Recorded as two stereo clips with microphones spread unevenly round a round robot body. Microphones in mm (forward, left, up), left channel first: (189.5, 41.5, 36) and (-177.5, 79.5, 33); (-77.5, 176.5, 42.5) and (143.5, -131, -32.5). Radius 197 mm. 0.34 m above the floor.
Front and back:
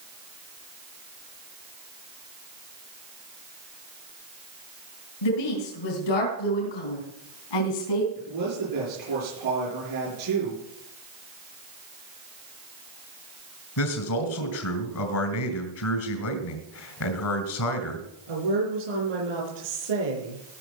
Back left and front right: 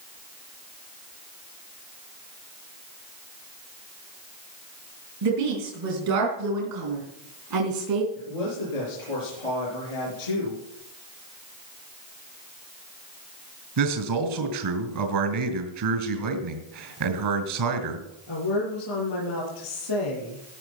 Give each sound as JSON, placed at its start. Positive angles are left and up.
{"t": 5.2, "sound": "a woman speaking", "azimuth_deg": -10, "distance_m": 5.5}
{"t": 8.2, "sound": "a man speaking", "azimuth_deg": 140, "distance_m": 6.5}
{"t": 13.8, "sound": "a man speaking", "azimuth_deg": -35, "distance_m": 1.9}
{"t": 18.3, "sound": "a woman speaking", "azimuth_deg": 165, "distance_m": 9.0}